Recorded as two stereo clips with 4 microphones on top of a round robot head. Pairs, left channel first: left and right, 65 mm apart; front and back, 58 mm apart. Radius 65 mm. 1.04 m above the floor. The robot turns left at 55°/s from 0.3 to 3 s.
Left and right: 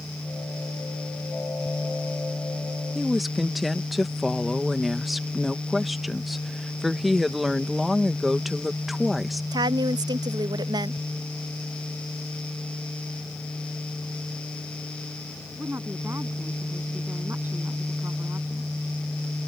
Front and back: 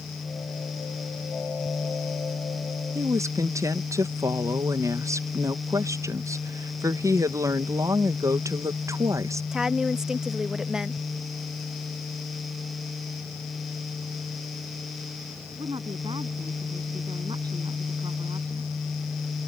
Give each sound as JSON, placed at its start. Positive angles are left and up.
{"t": 3.0, "sound": "a woman speaking", "azimuth_deg": -175}
{"t": 9.5, "sound": "a woman speaking", "azimuth_deg": -100}
{"t": 15.5, "sound": "a woman speaking", "azimuth_deg": -155}